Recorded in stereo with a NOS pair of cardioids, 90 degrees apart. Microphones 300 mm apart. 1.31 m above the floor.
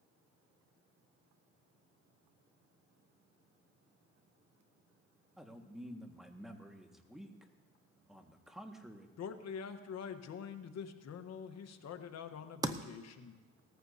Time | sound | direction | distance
5.4 | a man speaking | straight ahead | 1.6 m
9.2 | a man speaking | 60° left | 1.2 m
12.6 | typing on a keyboard | 15° right | 0.8 m